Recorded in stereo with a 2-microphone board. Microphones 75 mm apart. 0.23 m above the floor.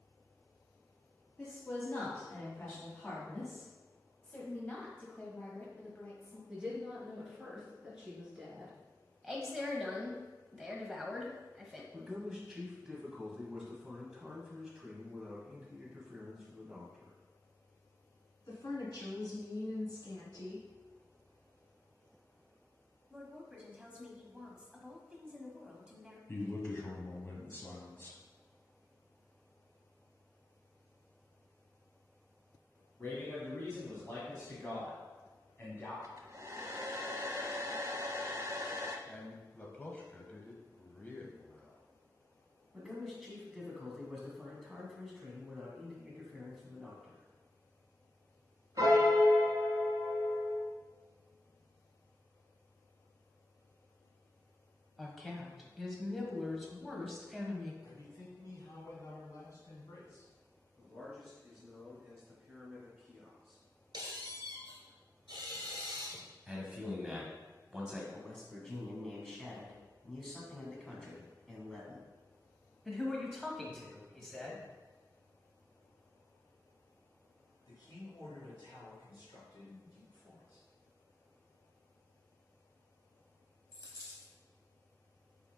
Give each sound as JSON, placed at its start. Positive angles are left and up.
{"t": 1.4, "sound": "a woman speaking", "side_deg": 20, "distance_m": 1.7}
{"t": 4.2, "sound": "a woman speaking", "side_deg": 20, "distance_m": 1.6}
{"t": 6.5, "sound": "a woman speaking", "side_deg": -10, "distance_m": 3.0}
{"t": 9.2, "sound": "a woman speaking", "side_deg": -5, "distance_m": 0.9}
{"t": 11.9, "sound": "a man speaking", "side_deg": -5, "distance_m": 1.9}
{"t": 18.5, "sound": "a woman speaking", "side_deg": 60, "distance_m": 2.5}
{"t": 23.1, "sound": "a woman speaking", "side_deg": -15, "distance_m": 1.3}
{"t": 26.3, "sound": "a man speaking", "side_deg": 30, "distance_m": 1.4}
{"t": 33.0, "sound": "a man speaking", "side_deg": 30, "distance_m": 1.9}
{"t": 36.0, "sound": "a hair dryer", "side_deg": -45, "distance_m": 0.8}
{"t": 39.1, "sound": "a man speaking", "side_deg": 20, "distance_m": 1.0}
{"t": 42.7, "sound": "a man speaking", "side_deg": 0, "distance_m": 2.0}
{"t": 48.8, "sound": "a piano", "side_deg": -60, "distance_m": 1.4}
{"t": 55.0, "sound": "a woman speaking", "side_deg": 0, "distance_m": 1.2}
{"t": 57.8, "sound": "a man speaking", "side_deg": 50, "distance_m": 2.0}
{"t": 60.8, "sound": "a man speaking", "side_deg": -5, "distance_m": 3.0}
{"t": 63.9, "sound": "a squeak", "side_deg": -75, "distance_m": 1.8}
{"t": 66.5, "sound": "a man speaking", "side_deg": -15, "distance_m": 1.6}
{"t": 68.1, "sound": "a man speaking", "side_deg": 10, "distance_m": 1.9}
{"t": 72.8, "sound": "a man speaking", "side_deg": 5, "distance_m": 1.3}
{"t": 77.7, "sound": "a man speaking", "side_deg": 60, "distance_m": 3.0}
{"t": 83.7, "sound": "a dropped coin", "side_deg": 50, "distance_m": 2.5}